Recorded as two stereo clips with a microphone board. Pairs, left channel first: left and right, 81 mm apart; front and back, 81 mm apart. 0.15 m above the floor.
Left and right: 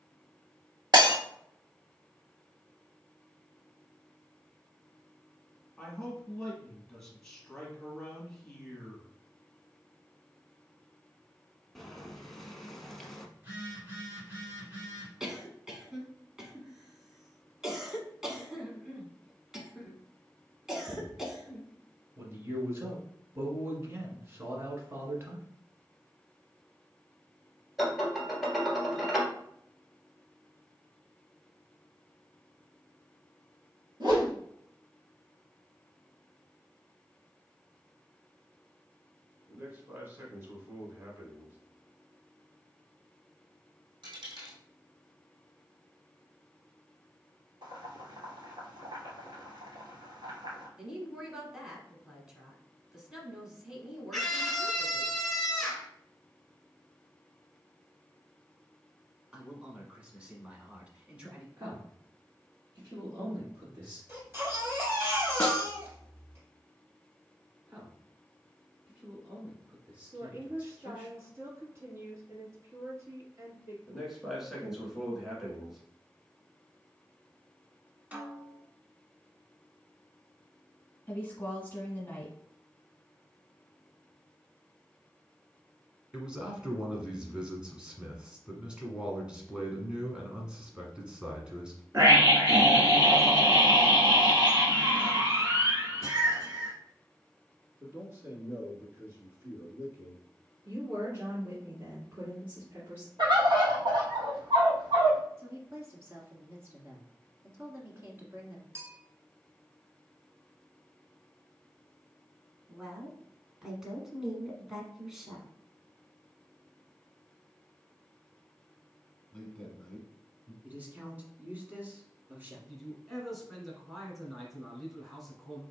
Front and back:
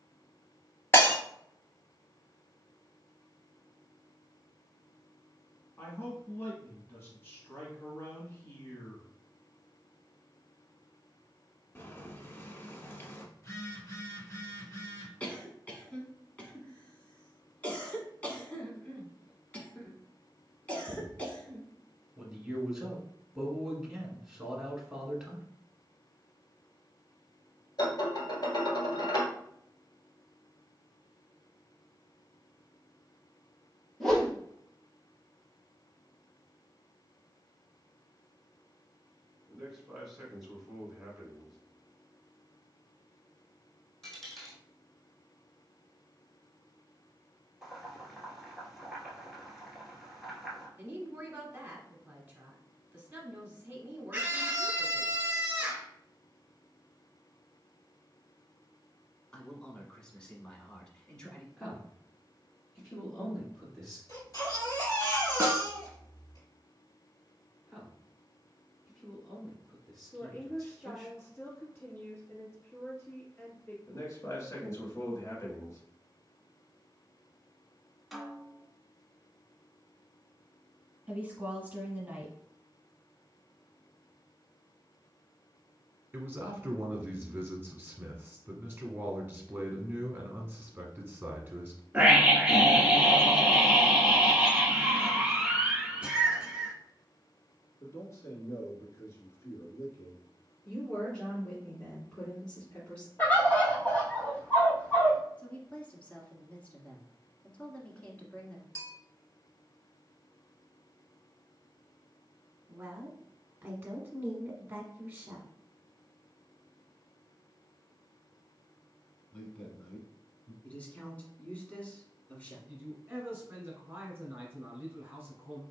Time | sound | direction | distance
0.9 | breaking glass | 60° right | 1.8 m
5.8 | a man speaking | 15° left | 1.7 m
11.8 | boiling | 5° left | 0.7 m
13.4 | a phone buzzing | 35° right | 2 m
15.2 | a cough | 20° right | 1.1 m
22.2 | a man speaking | 105° right | 1.4 m
27.8 | dishes clattering | 5° right | 1.7 m
34.0 | a whoosh | 90° right | 1.5 m
39.5 | a man speaking | 95° right | 1.6 m
44.0 | a dropped coin | 85° right | 1.8 m
47.6 | boiling | 95° right | 1.1 m
50.8 | a woman speaking | 155° right | 1.2 m
54.1 | a scream | 175° left | 1.3 m
59.3 | a man speaking | 50° right | 1.1 m
61.6 | a man speaking | 75° right | 1.6 m
64.1 | a baby crying | 35° right | 2 m
65.4 | a snare drum | 135° left | 1.1 m
67.7 | a man speaking | 80° right | 1.5 m
70.1 | a woman speaking | 50° right | 2.0 m
73.9 | a man speaking | 5° right | 1.5 m
78.1 | a snare drum | 90° right | 0.9 m
81.1 | a woman speaking | 135° left | 1.1 m
86.1 | a man speaking | 155° right | 1.2 m
91.9 | a scream | 120° right | 1.8 m
97.8 | a man speaking | 40° right | 1.9 m
100.7 | a woman speaking | 60° right | 1.8 m
103.2 | a bird | 65° right | 1.9 m
105.4 | a woman speaking | 60° right | 1.2 m
108.8 | a bell | 40° right | 1.1 m
112.7 | a woman speaking | 165° right | 1.1 m
119.3 | a man speaking | 45° left | 1.1 m
120.6 | a man speaking | 50° right | 1.3 m
122.7 | a man speaking | 175° right | 1.5 m